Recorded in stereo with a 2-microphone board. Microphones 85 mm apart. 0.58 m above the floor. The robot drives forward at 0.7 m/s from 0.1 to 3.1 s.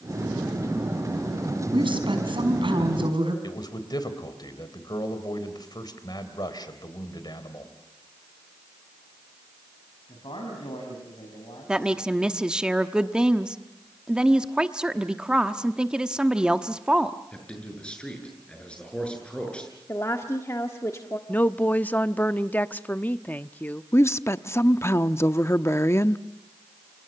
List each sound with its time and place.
1.7 s a woman speaking: 80° right, 5 m; by 3.3 s 75° right (ahead or behind), 5 m
3.4 s a man speaking: 55° left (ahead or behind), 3 m
10.1 s a man speaking: 75° left (ahead or behind), 5.5 m
11.7 s a woman speaking: 10° right (ahead or behind), 1.0 m
17.3 s a man speaking: 10° left (ahead or behind), 8 m
19.9 s a woman speaking: 35° left (ahead or behind), 1.4 m
21.3 s a woman speaking: 20° left (ahead or behind), 0.6 m
23.9 s a woman speaking: 30° left (ahead or behind), 0.7 m